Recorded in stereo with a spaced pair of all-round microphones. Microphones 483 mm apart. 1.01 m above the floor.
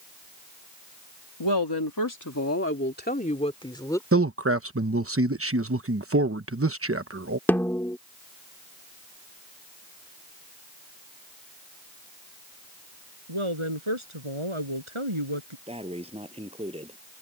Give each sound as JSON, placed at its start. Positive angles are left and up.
{"t": 1.4, "sound": "a woman speaking", "side_deg": 65}
{"t": 4.1, "sound": "a man speaking", "side_deg": -30}
{"t": 7.5, "sound": "a snare drum", "side_deg": 5}
{"t": 13.3, "sound": "a woman speaking", "side_deg": -80}
{"t": 15.7, "sound": "breathing", "side_deg": -10}